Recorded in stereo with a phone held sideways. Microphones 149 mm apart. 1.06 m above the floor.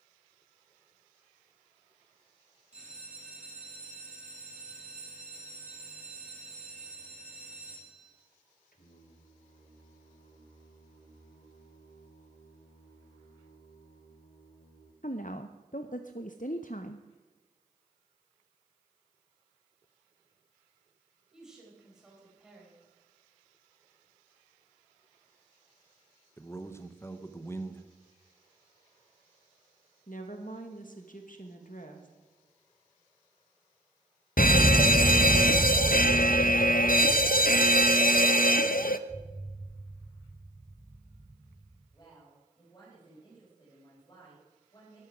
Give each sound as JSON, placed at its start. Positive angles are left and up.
{"t": 2.7, "sound": "a bell", "side_deg": -50, "distance_m": 6.0}
{"t": 8.7, "sound": "singing", "side_deg": 80, "distance_m": 2.0}
{"t": 15.0, "sound": "a woman speaking", "side_deg": 65, "distance_m": 0.6}
{"t": 21.3, "sound": "a woman speaking", "side_deg": -5, "distance_m": 4.5}
{"t": 26.4, "sound": "a man speaking", "side_deg": 15, "distance_m": 1.0}
{"t": 30.1, "sound": "a woman speaking", "side_deg": 65, "distance_m": 1.7}
{"t": 34.4, "sound": "an alarm", "side_deg": 70, "distance_m": 0.6}
{"t": 39.1, "sound": "an explosion", "side_deg": 5, "distance_m": 1.8}
{"t": 41.9, "sound": "a woman speaking", "side_deg": 25, "distance_m": 5.0}